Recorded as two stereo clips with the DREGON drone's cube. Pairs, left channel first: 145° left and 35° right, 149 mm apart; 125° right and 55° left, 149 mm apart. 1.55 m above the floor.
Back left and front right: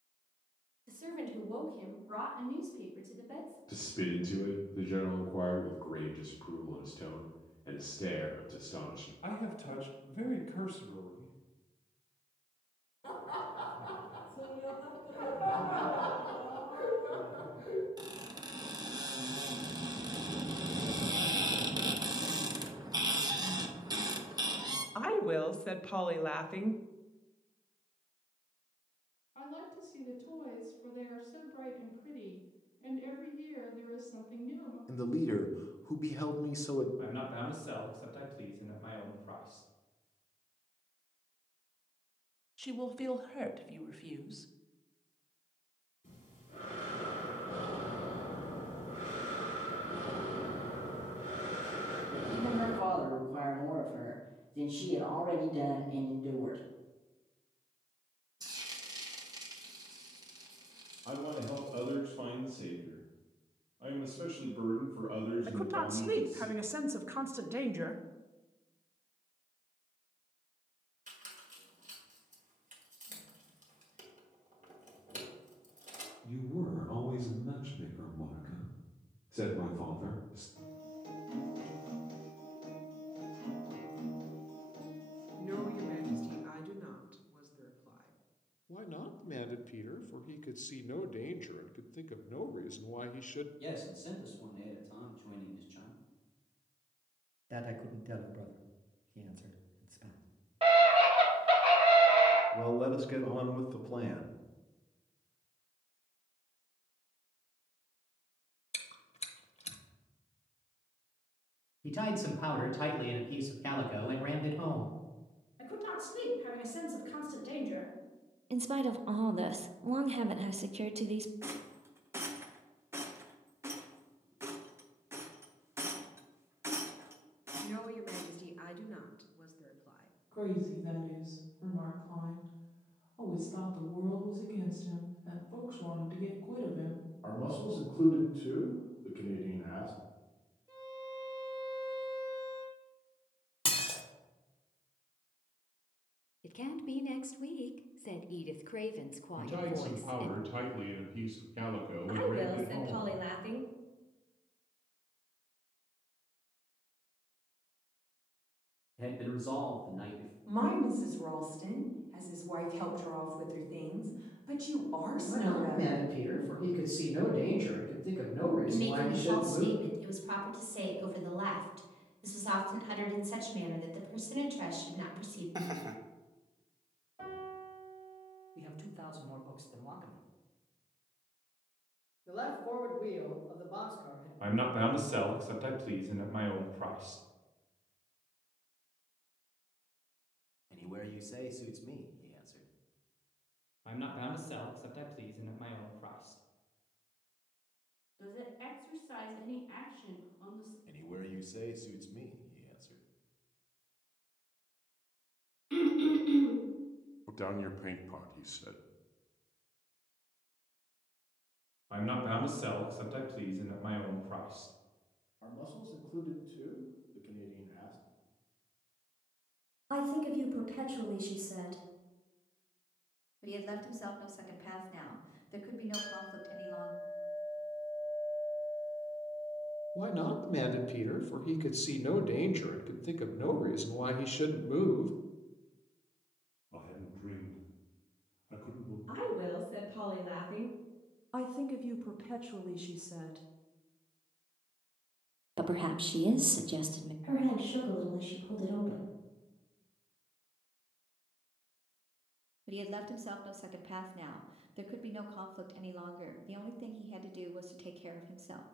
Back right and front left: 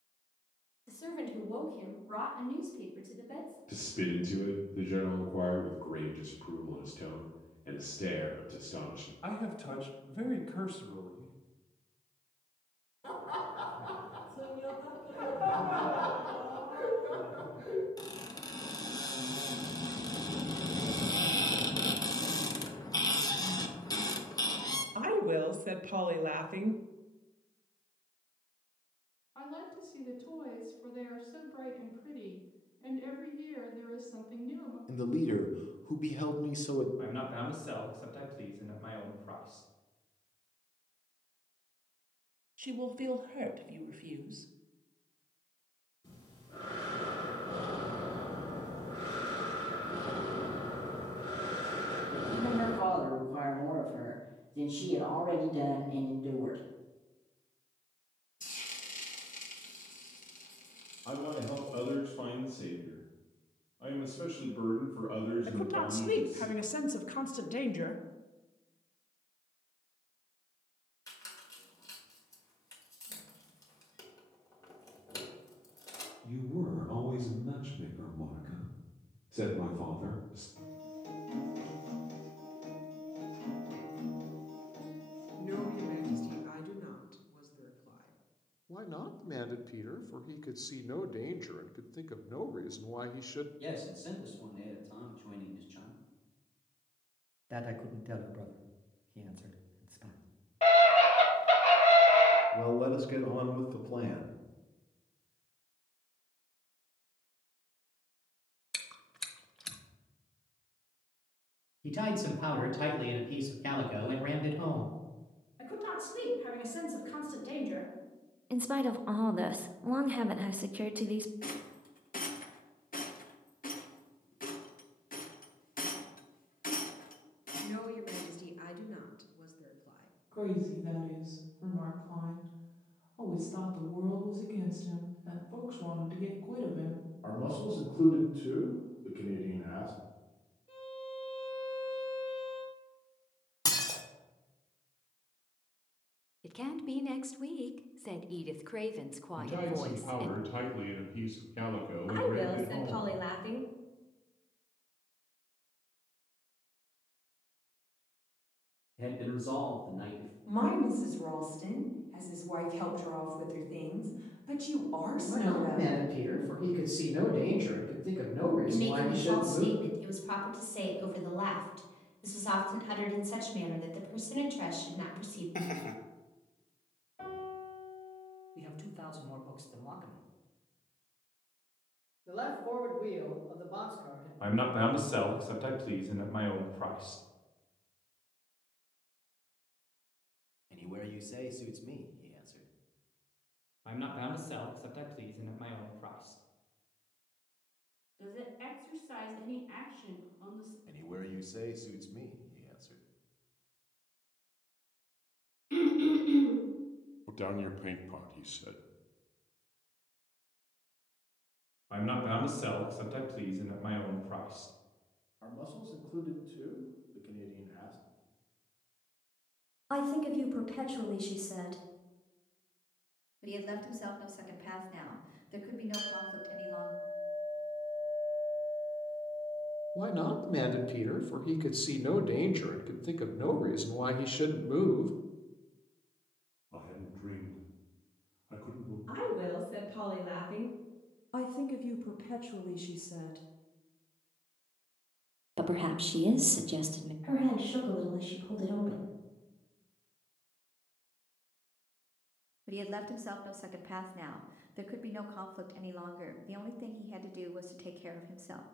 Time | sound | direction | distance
0.9 | a woman speaking | 50° right | 1.4 m
3.7 | a man speaking | 155° right | 1.0 m
9.2 | a man speaking | 175° right | 1.9 m
13.0 | laughter | 165° right | 1.8 m
18.0 | a squeak | 80° right | 0.7 m
24.9 | a woman speaking | 60° left | 0.5 m
29.4 | a woman speaking | straight behind | 2 m
34.9 | a man speaking | 145° right | 0.8 m
37.0 | a man speaking | 160° right | 3.5 m
42.6 | a woman speaking | 55° left | 0.6 m
46.0 | breathing | straight behind | 3 m
52.1 | a man speaking | 75° right | 3 m
58.4 | frying | 100° right | 1.1 m
61.0 | a man speaking | 75° right | 1.1 m
65.5 | a woman speaking | 105° right | 0.7 m
71.1 | a squeak | 60° right | 1.4 m
76.2 | a man speaking | 105° right | 3.5 m
80.5 | a guitar | 90° right | 3 m
85.4 | a woman speaking | 115° right | 1.2 m
88.7 | a man speaking | 170° left | 0.5 m
93.6 | a man speaking | 165° right | 3.5 m
97.5 | a man speaking | 25° right | 1.1 m
100.6 | a scream | 85° right | 2.5 m
102.5 | a man speaking | 130° right | 1.3 m
108.7 | chewing | 150° left | 0.7 m
111.8 | a man speaking | 140° right | 1.2 m
115.6 | a woman speaking | 170° right | 3.5 m
118.5 | a woman speaking | 20° right | 0.5 m
121.4 | a rattle | 105° right | 0.7 m
127.6 | a woman speaking | 135° right | 1.0 m
130.3 | a woman speaking | 145° right | 3.5 m
137.2 | a man speaking | 145° right | 2.5 m
140.7 | a violin | 90° right | 1.0 m
143.7 | dishes clattering | straight behind | 0.8 m
146.4 | a woman speaking | 150° left | 0.5 m
149.4 | a man speaking | 80° right | 1.0 m
152.1 | a woman speaking | 60° right | 1.3 m
159.0 | a man speaking | 130° right | 1.3 m
160.5 | a woman speaking | 95° right | 3.5 m
165.2 | a man speaking | 145° right | 2 m
168.7 | a woman speaking | 80° right | 2.5 m
175.6 | laughter | 100° right | 0.9 m
177.2 | a piano | 95° right | 3.5 m
178.6 | a man speaking | 75° right | 1.7 m
182.3 | a man speaking | 135° right | 3.5 m
184.4 | a man speaking | 70° right | 1.3 m
190.7 | a man speaking | 145° right | 1.0 m
193.8 | a man speaking | 170° right | 1.0 m
198.2 | a woman speaking | 155° right | 2 m
200.9 | a man speaking | 170° left | 1.1 m
205.7 | throat clearing | 125° right | 3.5 m
207.3 | a man speaking | 150° right | 0.6 m
211.9 | a man speaking | 80° right | 1.9 m
215.4 | a man speaking | straight behind | 2.5 m
219.9 | a woman speaking | 40° right | 1.2 m
223.4 | a woman speaking | 145° right | 1.8 m
225.9 | a clink | 160° right | 2.5 m
229.9 | a man speaking | 175° right | 0.8 m
236.7 | a man speaking | 175° right | 2.5 m
239.1 | a woman speaking | 65° right | 3 m
241.3 | a woman speaking | 115° right | 0.6 m
245.6 | a woman speaking | 15° left | 0.5 m
247.2 | a woman speaking | 170° right | 2.5 m
252.7 | a woman speaking | 15° right | 0.6 m